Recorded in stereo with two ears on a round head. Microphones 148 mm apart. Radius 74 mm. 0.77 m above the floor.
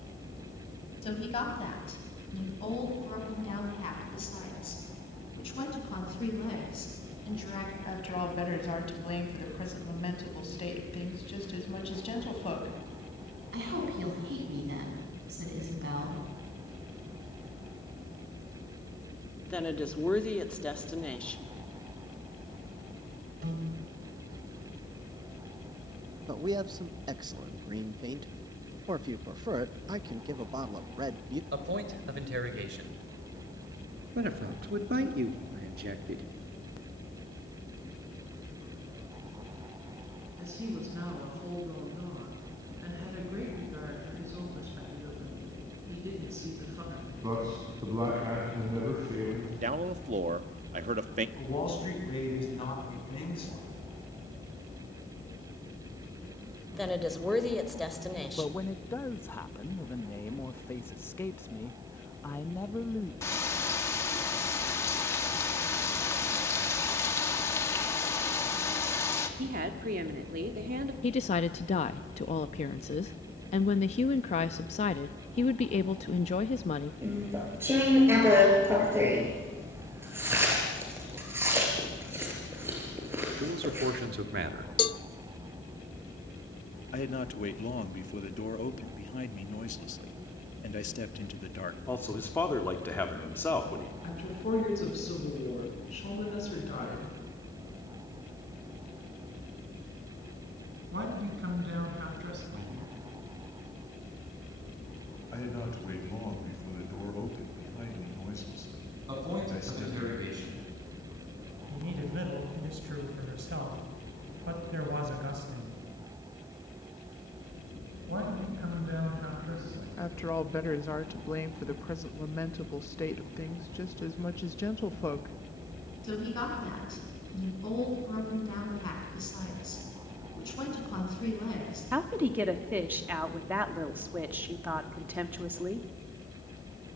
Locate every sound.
1.0 s a woman speaking: 35° left (ahead or behind), 5.5 m
7.8 s a woman speaking: 35° left (ahead or behind), 5.5 m
13.5 s a woman speaking: 70° right (ahead or behind), 7.5 m
19.4 s a woman speaking: 10° left (ahead or behind), 1.9 m
23.4 s a piano: 55° right (ahead or behind), 3 m
26.3 s a man speaking: 25° right (ahead or behind), 0.5 m
31.5 s a man speaking: 70° right (ahead or behind), 3 m
34.1 s a man speaking: 60° right (ahead or behind), 1.8 m
40.4 s a woman speaking: 15° right (ahead or behind), 8.5 m
47.2 s a man speaking: 25° right (ahead or behind), 5 m
49.6 s a man speaking: 45° right (ahead or behind), 0.9 m
51.4 s a man speaking: 35° left (ahead or behind), 7.5 m
56.7 s a woman speaking: centre (ahead or behind), 2.5 m
58.4 s a man speaking: 15° left (ahead or behind), 0.6 m
63.2 s frying: 15° left (ahead or behind), 1.9 m
69.4 s a woman speaking: 55° right (ahead or behind), 2 m
71.0 s a woman speaking: 40° left (ahead or behind), 0.6 m
77.0 s chewing: 15° right (ahead or behind), 5.5 m
83.4 s a man speaking: 65° right (ahead or behind), 2 m
84.8 s a cowbell: 30° left (ahead or behind), 0.6 m
86.9 s a man speaking: 45° left (ahead or behind), 1.3 m
91.9 s a man speaking: 15° left (ahead or behind), 2 m
94.0 s a woman speaking: 40° left (ahead or behind), 9 m
100.9 s a man speaking: 70° right (ahead or behind), 6 m
105.3 s a man speaking: 20° left (ahead or behind), 5.5 m
109.1 s a man speaking: 25° right (ahead or behind), 9 m
111.7 s a man speaking: 75° right (ahead or behind), 4 m
118.1 s a man speaking: 80° right, 4.5 m
120.0 s a woman speaking: 15° left (ahead or behind), 0.9 m
126.0 s a woman speaking: 25° left (ahead or behind), 7 m
131.9 s a woman speaking: 10° right (ahead or behind), 1.6 m